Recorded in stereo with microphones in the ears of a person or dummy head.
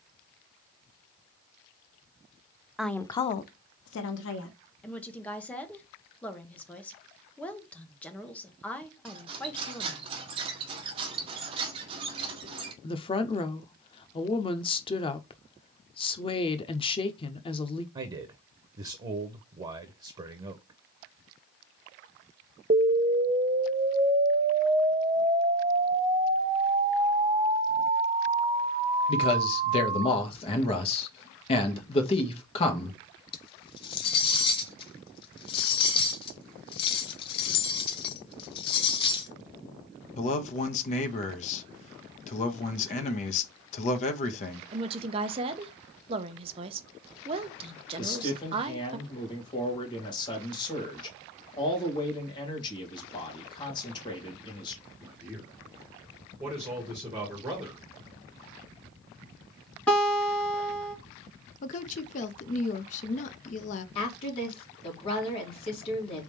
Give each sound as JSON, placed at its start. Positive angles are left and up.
{"t": 2.8, "sound": "a woman speaking", "side_deg": -5, "distance_m": 0.6}
{"t": 4.8, "sound": "a woman speaking", "side_deg": 10, "distance_m": 1.0}
{"t": 9.1, "sound": "cutlery clinking", "side_deg": -35, "distance_m": 1.3}
{"t": 12.8, "sound": "a woman speaking", "side_deg": 25, "distance_m": 0.6}
{"t": 17.9, "sound": "a man speaking", "side_deg": -30, "distance_m": 0.6}
{"t": 22.7, "sound": "an explosion", "side_deg": -35, "distance_m": 0.5}
{"t": 29.1, "sound": "a man speaking", "side_deg": 30, "distance_m": 1.2}
{"t": 33.3, "sound": "cutlery clinking", "side_deg": 25, "distance_m": 0.5}
{"t": 40.2, "sound": "a man speaking", "side_deg": 40, "distance_m": 1.0}
{"t": 44.7, "sound": "a woman speaking", "side_deg": -35, "distance_m": 0.7}
{"t": 48.0, "sound": "a man speaking", "side_deg": 25, "distance_m": 2.5}
{"t": 54.9, "sound": "a man speaking", "side_deg": -15, "distance_m": 2.0}
{"t": 59.9, "sound": "a guitar", "side_deg": 5, "distance_m": 2.5}
{"t": 61.6, "sound": "a woman speaking", "side_deg": 40, "distance_m": 0.6}
{"t": 64.0, "sound": "a woman speaking", "side_deg": 35, "distance_m": 2.5}